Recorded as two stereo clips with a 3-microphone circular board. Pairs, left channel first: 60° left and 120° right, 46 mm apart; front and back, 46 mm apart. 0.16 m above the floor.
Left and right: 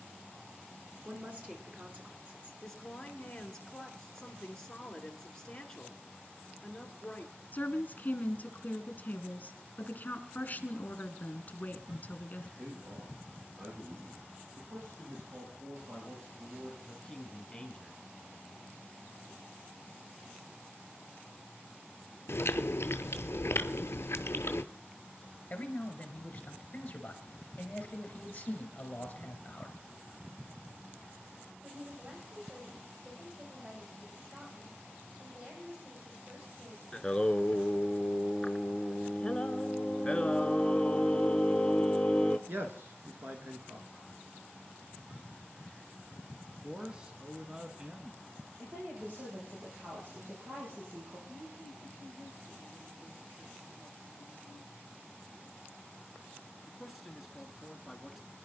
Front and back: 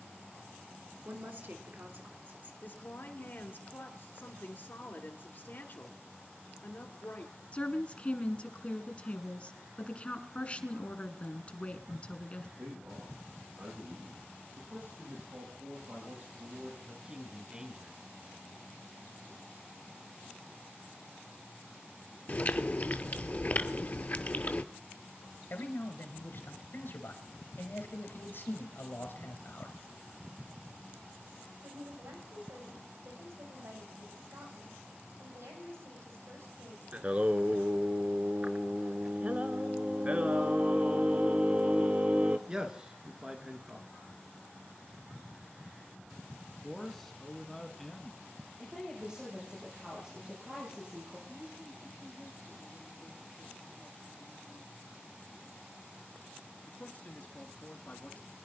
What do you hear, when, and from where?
1.1 s a woman speaking: 165° right, 2.5 m
2.6 s a woman speaking: 10° right, 2 m
7.5 s a woman speaking: 40° left, 1.7 m
12.6 s a man speaking: 135° right, 7.5 m
14.5 s a man speaking: 140° right, 6 m
16.8 s a man speaking: 140° left, 1.5 m
22.3 s chewing: 50° left, 0.7 m
25.5 s a man speaking: 5° left, 2.5 m
31.6 s a woman speaking: 170° right, 6.5 m
36.9 s singing: 130° left, 0.7 m
42.5 s a man speaking: 115° right, 1.9 m
46.5 s a man speaking: 75° right, 1.1 m
48.6 s a woman speaking: 115° right, 6 m
51.3 s a woman speaking: 105° right, 9.5 m
56.6 s a man speaking: 35° right, 1.9 m